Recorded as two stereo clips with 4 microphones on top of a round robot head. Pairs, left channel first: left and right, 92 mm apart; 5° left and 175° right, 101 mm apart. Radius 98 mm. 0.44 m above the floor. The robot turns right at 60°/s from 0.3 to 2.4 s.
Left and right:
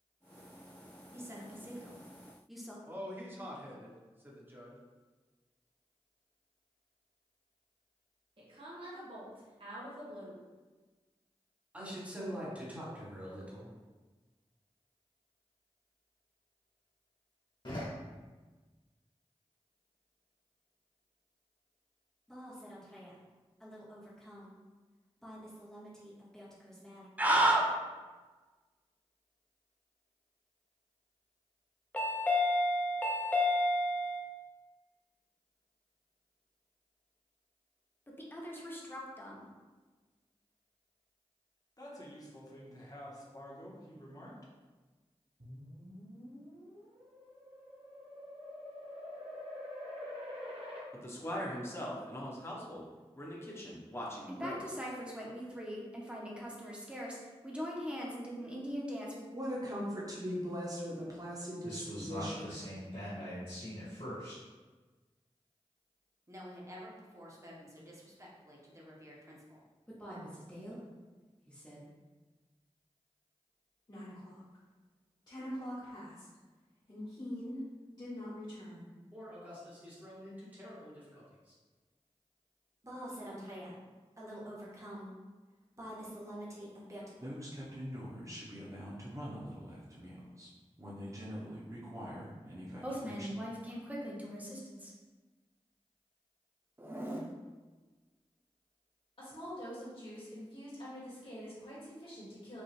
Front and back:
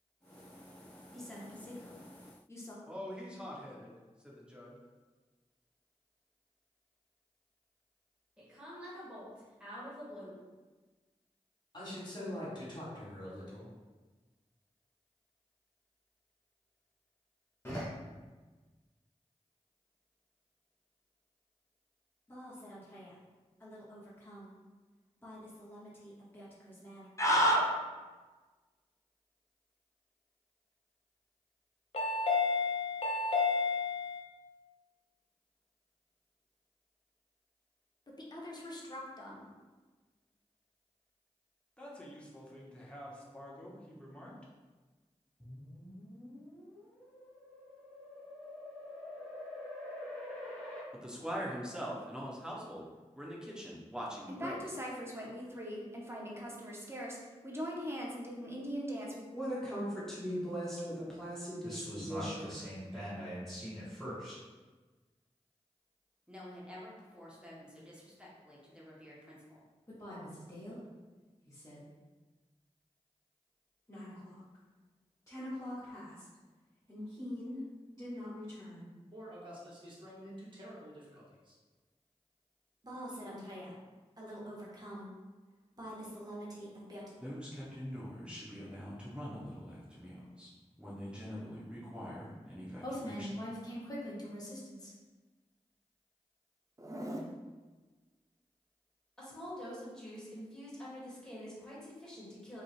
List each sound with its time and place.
1.1 s a woman speaking: 80° right, 1.0 m; by 2.8 s 5° right, 1.0 m
2.9 s a man speaking: 105° right, 0.9 m
8.4 s a woman speaking: 95° right, 1.7 m
11.7 s a man speaking: 20° right, 1.8 m
17.6 s a door slam: 70° left, 1.7 m
22.3 s a woman speaking: 10° left, 1.2 m
27.2 s a scream: 30° right, 0.8 m
31.9 s a chime: 20° left, 0.8 m
38.1 s a woman speaking: 30° left, 1.0 m
41.8 s a man speaking: 80° left, 1.1 m
45.4 s a whoosh: 75° right, 1.0 m
50.9 s a man speaking: 110° left, 0.8 m
54.3 s a woman speaking: 155° right, 0.9 m
59.3 s a woman speaking: 75° right, 0.9 m
61.6 s a man speaking: 95° left, 1.8 m
66.3 s a woman speaking: 100° right, 1.0 m
69.9 s a woman speaking: 25° left, 1.3 m
73.9 s a woman speaking: 60° left, 1.6 m
79.1 s a man speaking: 160° right, 1.4 m
82.8 s a woman speaking: 135° right, 1.2 m
87.2 s a man speaking: 100° right, 0.8 m
92.8 s a woman speaking: 25° right, 1.2 m
96.8 s a zipper: 140° right, 0.5 m
99.2 s a woman speaking: 90° left, 1.9 m